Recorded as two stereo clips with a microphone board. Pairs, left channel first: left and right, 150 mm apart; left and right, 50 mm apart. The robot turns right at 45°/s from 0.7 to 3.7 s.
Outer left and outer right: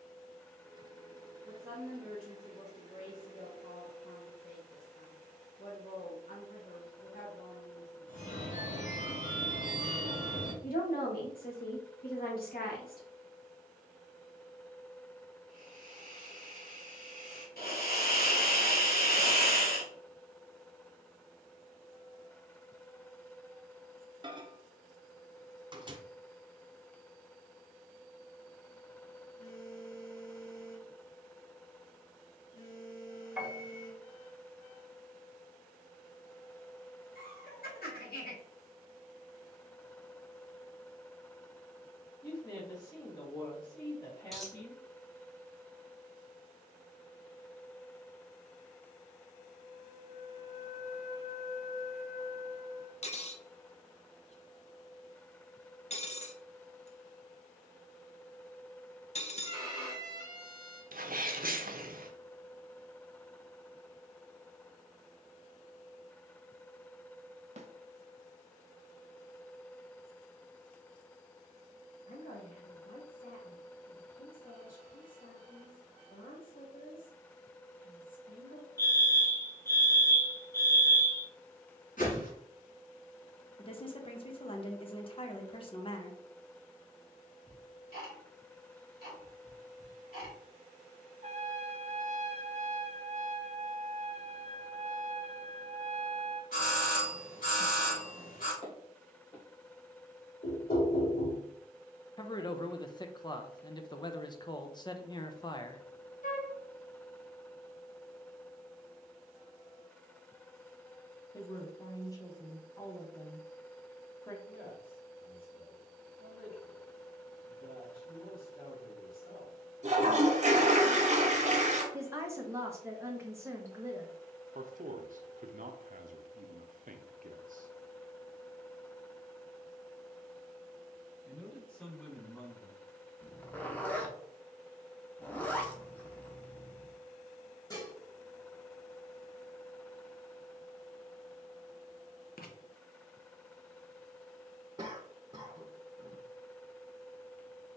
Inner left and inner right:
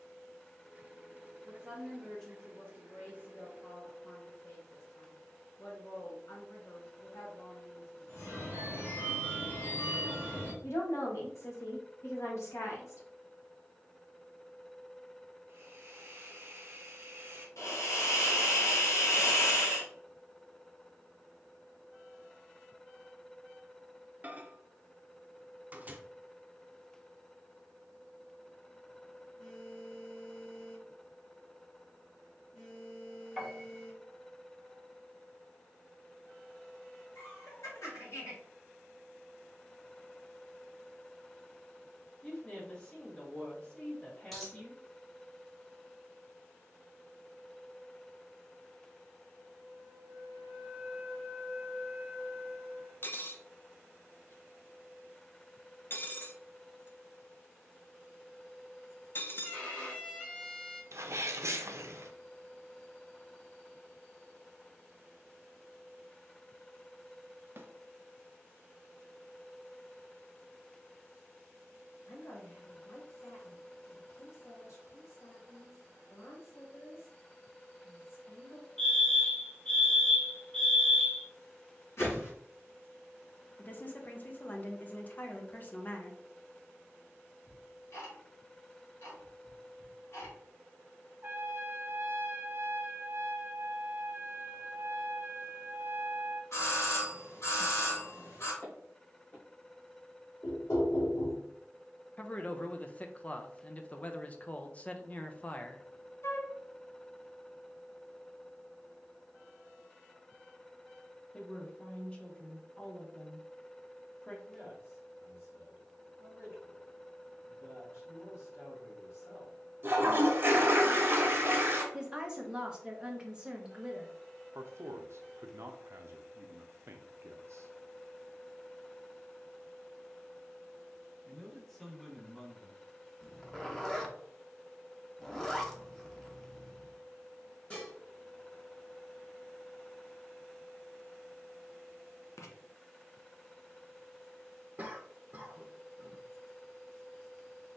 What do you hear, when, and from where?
1.4 s a woman speaking: 25° right, 1.7 m; by 8.4 s 75° left, 1.7 m
8.1 s a phone ringing: 55° left (ahead or behind), 1.3 m
10.6 s a woman speaking: 75° left (ahead or behind), 1.6 m
15.5 s a hiss: 55° right (ahead or behind), 1.7 m
17.6 s a hiss: 80° left, 1.1 m
24.2 s a microwave: 30° right (ahead or behind), 0.5 m
29.4 s a phone buzzing: 30° left (ahead or behind), 2.5 m
33.4 s a piano: 5° right (ahead or behind), 1.4 m
37.1 s laughter: 80° left, 2 m
42.2 s a woman speaking: 25° left (ahead or behind), 2.5 m
44.3 s a dropped coin: centre (ahead or behind), 1.6 m
49.4 s a flute: 25° left (ahead or behind), 1.4 m
53.0 s cutlery clinking: 45° left (ahead or behind), 0.5 m
59.4 s a violin: 40° left (ahead or behind), 2.5 m
60.9 s a sneeze: 70° right (ahead or behind), 0.8 m
67.6 s a snare drum: 50° right (ahead or behind), 0.7 m
72.1 s a woman speaking: 65° left (ahead or behind), 2.0 m
78.8 s a fire alarm: 20° left (ahead or behind), 0.7 m
82.0 s a whoosh: 60° left (ahead or behind), 2.5 m
83.6 s a woman speaking: 35° left (ahead or behind), 0.9 m
87.5 s ticking: 70° left (ahead or behind), 2.5 m
91.2 s a trumpet: 45° right (ahead or behind), 0.7 m
96.5 s a doorbell: 70° left (ahead or behind), 2.0 m
98.6 s footsteps: 40° left (ahead or behind), 2.5 m
100.4 s knocking: 75° left (ahead or behind), 2.5 m
102.2 s a man speaking: 30° left (ahead or behind), 0.6 m
106.2 s a flute: 60° left (ahead or behind), 0.6 m
111.3 s a woman speaking: 25° left (ahead or behind), 0.9 m
114.5 s a man speaking: 70° left (ahead or behind), 2 m
119.8 s a toilet flushing: 50° right (ahead or behind), 0.9 m
121.9 s a woman speaking: 20° right (ahead or behind), 1.1 m
124.5 s a man speaking: 60° right (ahead or behind), 0.7 m
131.2 s a man speaking: 10° left (ahead or behind), 1.5 m
133.2 s a zipper: 10° left (ahead or behind), 0.7 m
137.7 s dishes clattering: 25° left (ahead or behind), 1.7 m
142.4 s writing: 80° left, 0.7 m
144.8 s a cough: 25° right (ahead or behind), 0.6 m